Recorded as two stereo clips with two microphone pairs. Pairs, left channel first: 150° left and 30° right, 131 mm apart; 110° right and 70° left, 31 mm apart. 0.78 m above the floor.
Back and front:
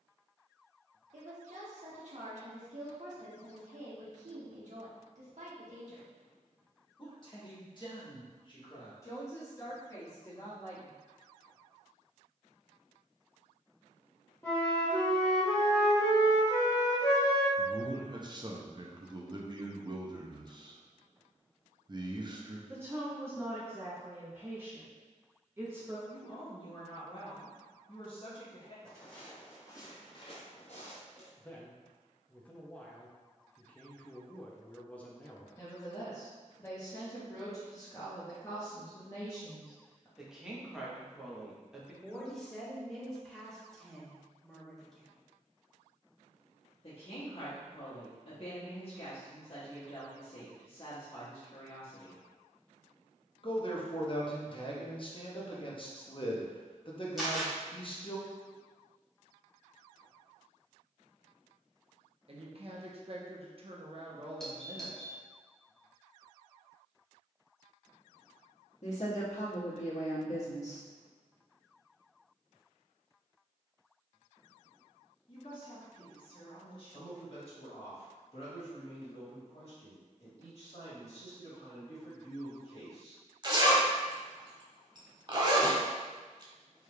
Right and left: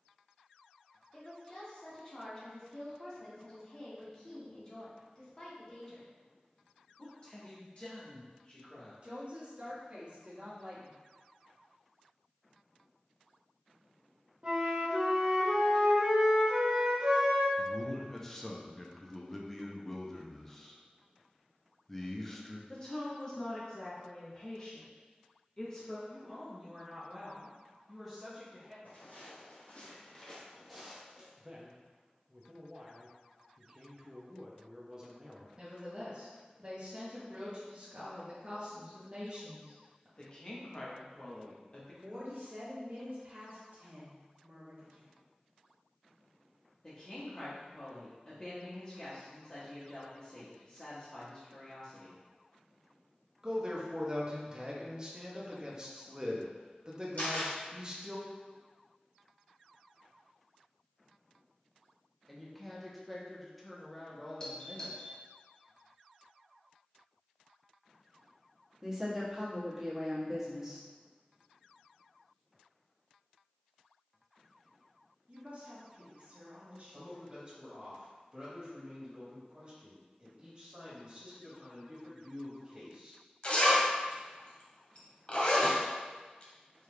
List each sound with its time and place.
1.1 s a woman speaking: 45° right, 1.5 m
7.0 s a man speaking: 160° right, 1.4 m
9.0 s a woman speaking: 90° left, 1.4 m
14.4 s a flute: 90° left, 1.2 m
17.6 s a man speaking: 40° right, 0.6 m
22.7 s a woman speaking: 85° right, 0.8 m
26.1 s a woman speaking: 165° left, 0.8 m
28.9 s footsteps: 125° right, 1.8 m; by 31.3 s 135° left, 1.5 m
31.4 s a man speaking: 85° left, 0.6 m
35.6 s a woman speaking: 95° left, 0.9 m
40.2 s a woman speaking: 110° right, 0.9 m
42.0 s a woman speaking: 60° left, 1.5 m
46.8 s a woman speaking: 175° right, 1.1 m
53.4 s a man speaking: 125° left, 0.8 m
57.2 s a camera shutter: 120° right, 1.7 m
62.3 s a woman speaking: 20° right, 0.8 m
64.4 s a doorbell: 125° right, 0.9 m
68.8 s a woman speaking: 140° left, 1.5 m
75.3 s a woman speaking: 105° left, 1.1 m
76.9 s a man speaking: 120° left, 1.8 m
83.4 s a zipper: 75° right, 0.8 m